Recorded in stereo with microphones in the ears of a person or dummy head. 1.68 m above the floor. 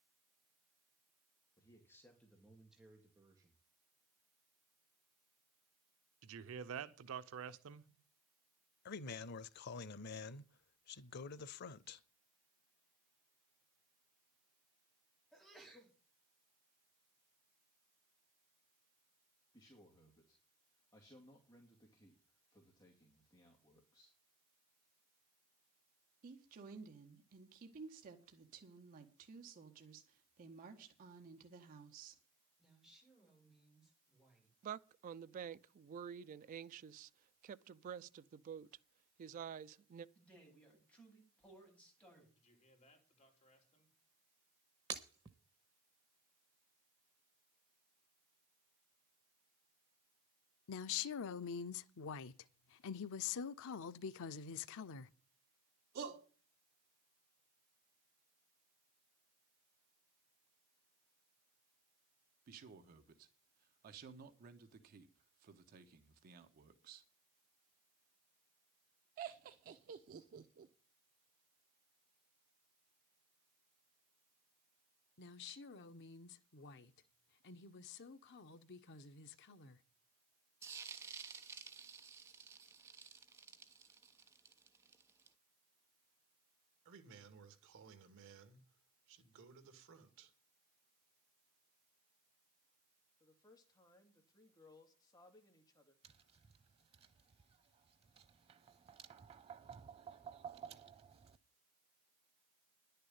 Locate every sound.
1.6 s a man speaking: 20° left (ahead or behind), 2 m; by 3.6 s 25° right (ahead or behind), 1.8 m
6.2 s a man speaking: 80° right, 0.9 m
8.8 s a man speaking: 55° left (ahead or behind), 0.7 m
15.3 s a sneeze: centre (ahead or behind), 3.5 m
19.5 s a man speaking: 20° left (ahead or behind), 2.5 m
26.2 s a woman speaking: 50° right (ahead or behind), 1.8 m
32.6 s a woman speaking: 5° right (ahead or behind), 7 m
34.6 s a woman speaking: 45° right (ahead or behind), 0.6 m
40.1 s a man speaking: 10° left (ahead or behind), 9 m
42.4 s a man speaking: 35° left (ahead or behind), 4.5 m
44.9 s breaking glass: 20° right (ahead or behind), 0.9 m
50.7 s a woman speaking: 70° left (ahead or behind), 0.6 m
56.0 s a shout: 55° right (ahead or behind), 3.5 m
62.5 s a man speaking: 50° right (ahead or behind), 1.2 m
69.2 s laughter: 45° right (ahead or behind), 0.8 m
75.2 s a woman speaking: 50° left (ahead or behind), 0.8 m
80.6 s frying: 15° right (ahead or behind), 1.1 m
86.8 s a man speaking: 70° right (ahead or behind), 2 m
93.2 s a woman speaking: 20° left (ahead or behind), 2.5 m
96.0 s tapping: 30° right (ahead or behind), 0.6 m